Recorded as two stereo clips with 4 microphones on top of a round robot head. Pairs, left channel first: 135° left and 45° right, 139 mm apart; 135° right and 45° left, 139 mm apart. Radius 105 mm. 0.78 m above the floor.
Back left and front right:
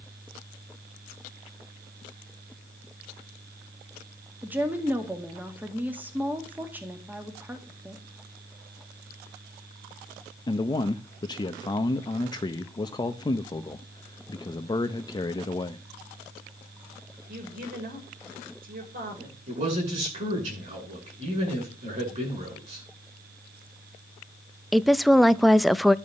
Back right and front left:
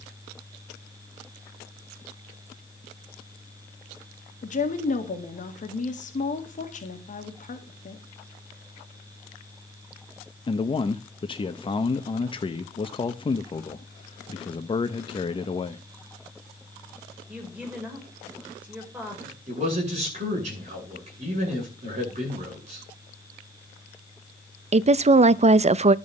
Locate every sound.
4.4 s a woman speaking: 120° right, 2 m
10.5 s a man speaking: 175° right, 0.8 m
17.3 s a woman speaking: 35° right, 4 m
19.5 s a man speaking: straight ahead, 9 m
24.7 s a woman speaking: 45° left, 0.5 m